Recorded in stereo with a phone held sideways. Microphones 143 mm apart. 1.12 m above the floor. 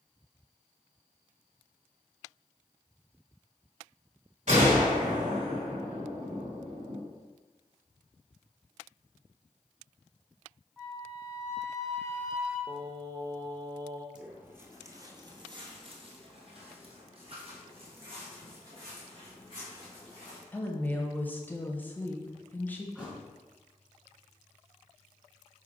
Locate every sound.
4.5 s a gunshot: 60° right (ahead or behind), 3 m
10.8 s a flute: 5° right (ahead or behind), 1.7 m
12.7 s singing: 25° right (ahead or behind), 0.6 m
14.2 s footsteps: 5° right (ahead or behind), 1.3 m; by 20.4 s 40° right (ahead or behind), 4.5 m
20.5 s a woman speaking: 15° left (ahead or behind), 0.9 m
22.9 s a thud: 5° right (ahead or behind), 2.5 m